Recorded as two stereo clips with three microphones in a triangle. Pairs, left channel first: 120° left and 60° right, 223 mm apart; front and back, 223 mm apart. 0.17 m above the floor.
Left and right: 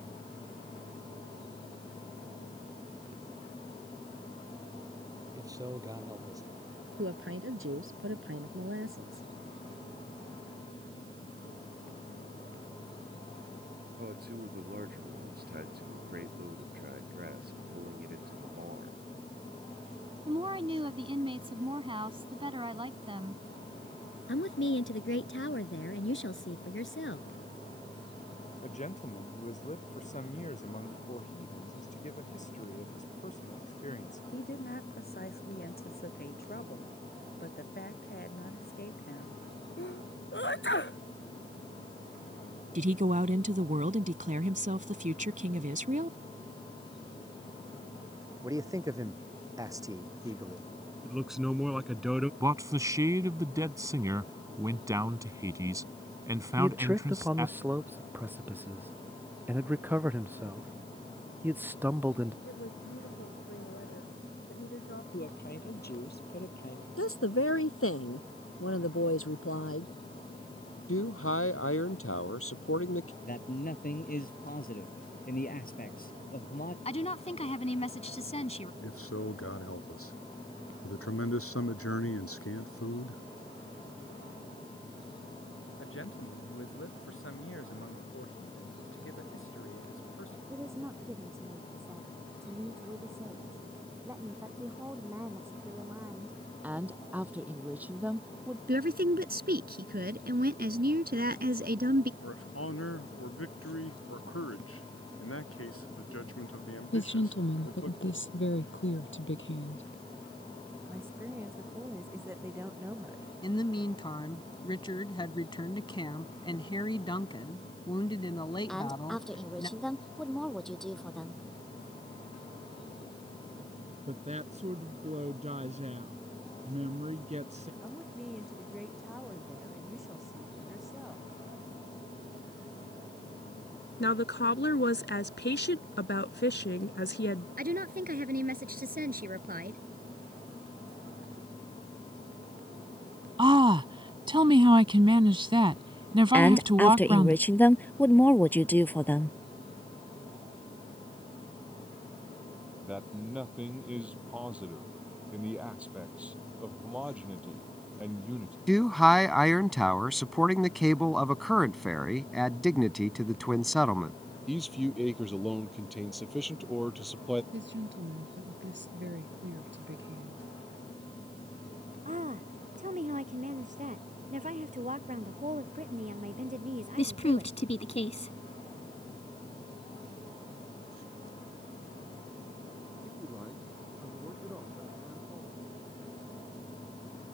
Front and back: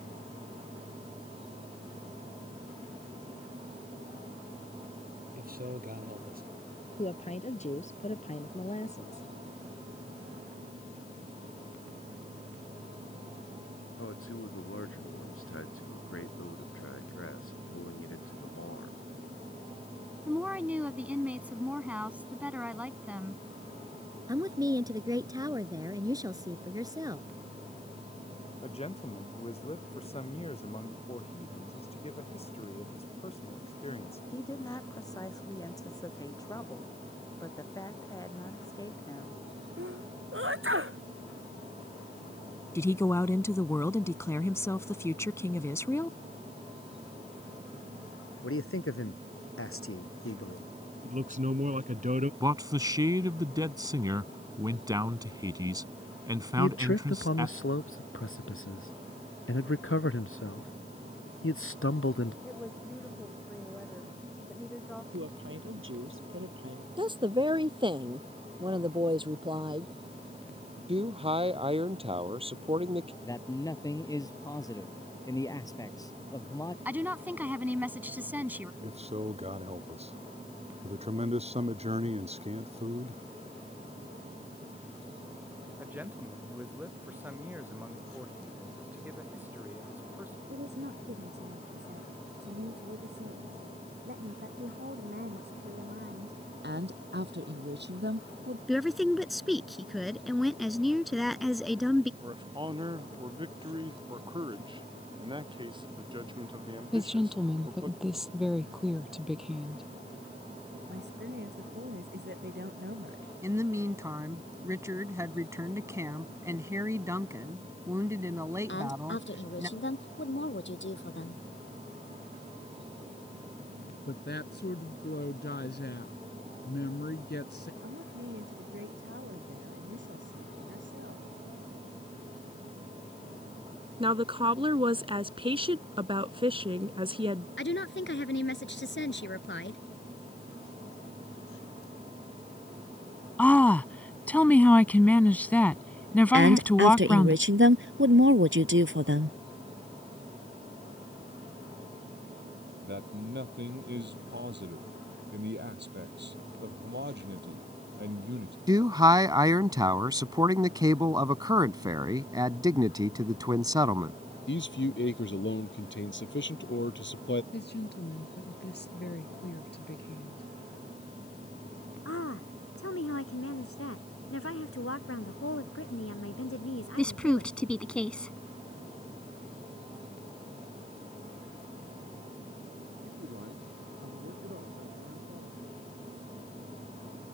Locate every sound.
5.3 s a man speaking: 135° right
7.0 s a woman speaking: 55° right
14.0 s a man speaking: 15° right
20.3 s a woman speaking: 105° right
24.3 s a woman speaking: 110° left
28.6 s a man speaking: 65° left
34.3 s a woman speaking: 75° left
39.8 s a sneeze: 155° left
42.8 s a woman speaking: 70° right
48.4 s a man speaking: 15° left
51.0 s a man speaking: 145° right
52.4 s a man speaking: 125° right
56.6 s a man speaking: 20° left
62.4 s a woman speaking: 90° left
65.1 s a woman speaking: 160° left
67.0 s a woman speaking: 110° left
70.9 s a man speaking: 115° left
73.2 s a man speaking: 75° left
76.8 s a woman speaking: 105° left
78.8 s a man speaking: 120° left
85.8 s a man speaking: 100° left
90.5 s a woman speaking: 140° right
96.6 s a woman speaking: 145° right
98.7 s a woman speaking: 90° right
102.2 s a man speaking: 110° left
106.9 s a woman speaking: 90° left
110.9 s a woman speaking: 140° right
113.4 s a woman speaking: 125° left
118.7 s a woman speaking: 30° left
124.1 s a woman speaking: 10° right
127.8 s a woman speaking: 150° right
134.0 s a woman speaking: 120° left
137.6 s a woman speaking: 20° right
143.4 s a woman speaking: 70° right
146.3 s a woman speaking: 160° right
152.8 s a man speaking: 145° right
158.7 s a man speaking: 150° right
164.5 s a man speaking: 30° left
167.5 s a woman speaking: 35° right
172.1 s a woman speaking: 5° right
177.0 s a woman speaking: 85° left
183.0 s a man speaking: 145° right